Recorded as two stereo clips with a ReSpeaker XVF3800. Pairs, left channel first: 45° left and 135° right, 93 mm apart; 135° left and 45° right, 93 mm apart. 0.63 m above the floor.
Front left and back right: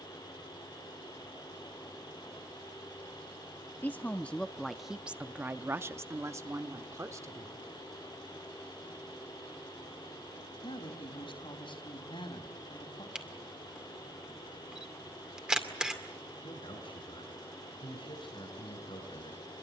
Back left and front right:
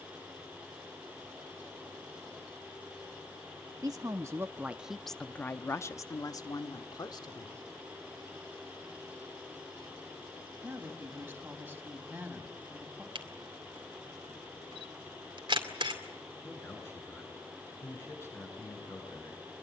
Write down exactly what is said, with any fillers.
These homes looked like heaps of dried rushes unless one went close to them. Now the Hebrews call this food manna from the cooked. Look out, she cried. In the ships there, please go there.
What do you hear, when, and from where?
3.8 s a woman speaking: 15° right, 0.8 m; by 7.6 s 170° left, 1.6 m
10.6 s a woman speaking: 25° left, 4 m
13.2 s a camera shutter: 55° right, 2.5 m
16.4 s a man speaking: 75° left, 9.5 m